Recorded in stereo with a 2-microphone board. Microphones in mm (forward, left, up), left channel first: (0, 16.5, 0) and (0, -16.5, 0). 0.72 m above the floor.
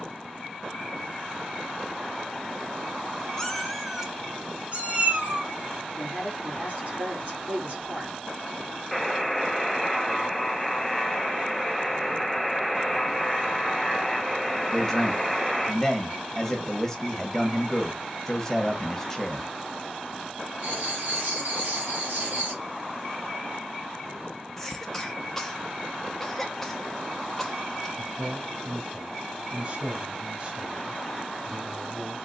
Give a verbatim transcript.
We're headed for the Estes Village, Davis Park. They drank, and then, as if the whiskey had done him good, Joe sat up in his chair. The cat and the cat, and the stone and the stone, they all walked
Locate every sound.
3.4 s a cat meowing: 15° left (ahead or behind), 0.8 m; by 5.5 s 55° right (ahead or behind), 1.5 m
6.0 s a man speaking: 65° right (ahead or behind), 2.5 m
8.9 s a buzzer: 5° right (ahead or behind), 0.6 m
14.7 s a man speaking: 15° left (ahead or behind), 1.0 m
20.6 s writing: 75° right (ahead or behind), 2 m
24.6 s a cough: 10° left (ahead or behind), 0.5 m
28.0 s a man speaking: 35° right (ahead or behind), 1.5 m